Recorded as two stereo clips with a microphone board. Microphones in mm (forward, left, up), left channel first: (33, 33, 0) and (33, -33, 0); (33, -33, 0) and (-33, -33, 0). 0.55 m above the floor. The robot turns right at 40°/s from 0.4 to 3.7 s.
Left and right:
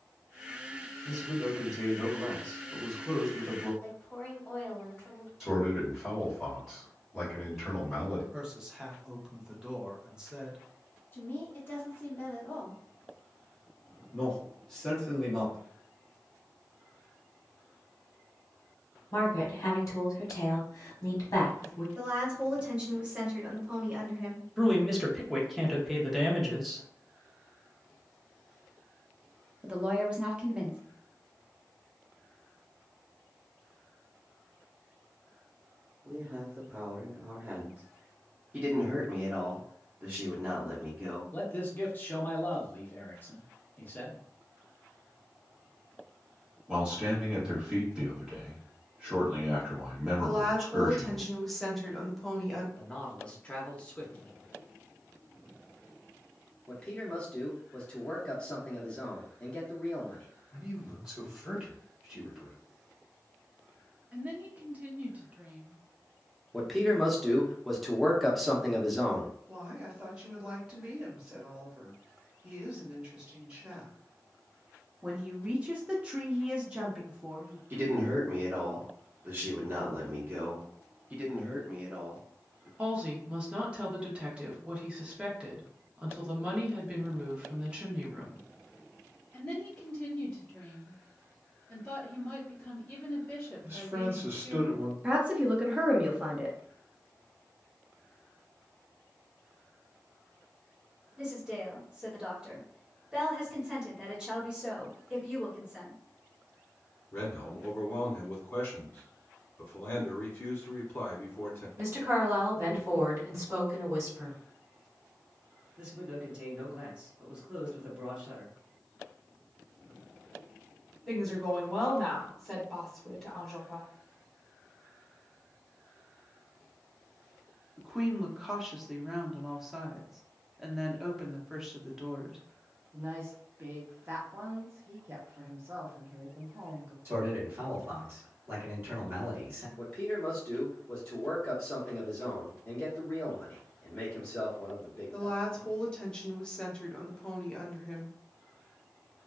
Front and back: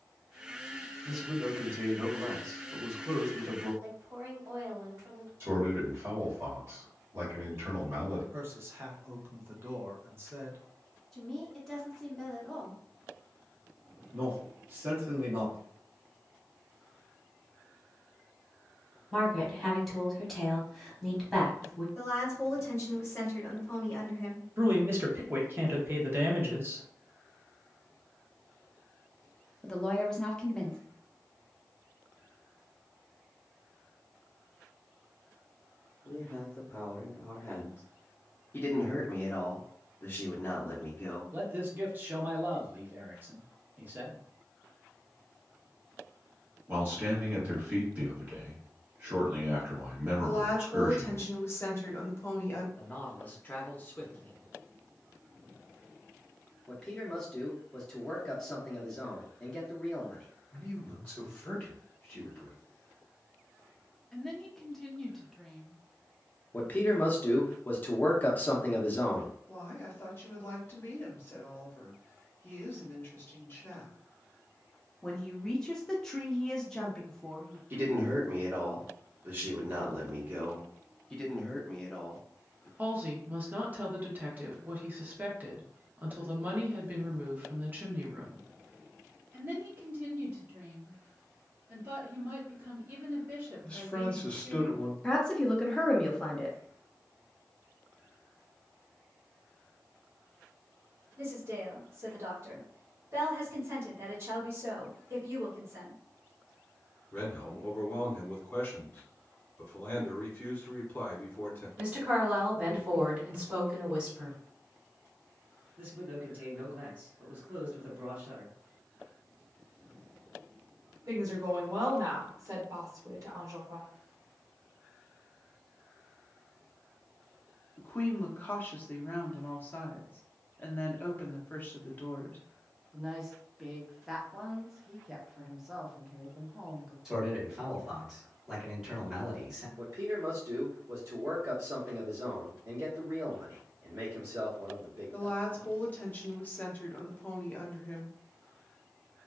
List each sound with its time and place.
1.1 s a man speaking: 95° left, 1.3 m; by 3.7 s 160° right, 1.3 m
3.8 s a woman speaking: 155° left, 1.7 m
5.4 s a man speaking: straight behind, 1.5 m
8.3 s a man speaking: 160° right, 0.8 m
11.1 s a woman speaking: 80° left, 0.9 m
14.1 s a man speaking: 165° left, 1.1 m
19.1 s a woman speaking: 85° left, 1.2 m
21.9 s a woman speaking: 30° right, 1.5 m
24.6 s a man speaking: 175° right, 0.8 m
29.6 s a woman speaking: 55° right, 0.6 m
36.0 s a man speaking: 45° right, 1.0 m
38.5 s a man speaking: 35° right, 0.7 m
41.3 s a man speaking: 135° left, 0.8 m
46.7 s a man speaking: 150° right, 1.0 m
50.2 s a woman speaking: 5° left, 0.9 m
52.8 s a man speaking: 35° left, 0.8 m
56.7 s a man speaking: 60° left, 0.8 m
60.5 s a man speaking: 25° right, 1.3 m
64.1 s a woman speaking: 80° right, 0.6 m
66.5 s a man speaking: straight ahead, 0.7 m
69.5 s a woman speaking: 25° right, 1.0 m
75.0 s a woman speaking: 65° right, 0.6 m
77.7 s a man speaking: 130° right, 1.1 m
81.1 s a man speaking: 65° right, 0.6 m
82.8 s a woman speaking: 145° right, 0.9 m
89.3 s a woman speaking: 150° left, 1.3 m
93.6 s a man speaking: 60° right, 0.9 m
95.0 s a woman speaking: 55° right, 0.6 m
101.2 s a woman speaking: 160° right, 1.3 m
107.1 s a man speaking: 55° left, 1.2 m
111.8 s a woman speaking: 115° right, 1.6 m
115.8 s a man speaking: 145° right, 1.3 m
121.1 s a woman speaking: 175° left, 1.4 m
127.8 s a woman speaking: 10° right, 0.6 m
132.9 s a woman speaking: 100° right, 0.8 m
137.1 s a man speaking: 105° right, 1.5 m
139.8 s a man speaking: 160° left, 1.0 m
145.1 s a woman speaking: 30° left, 0.7 m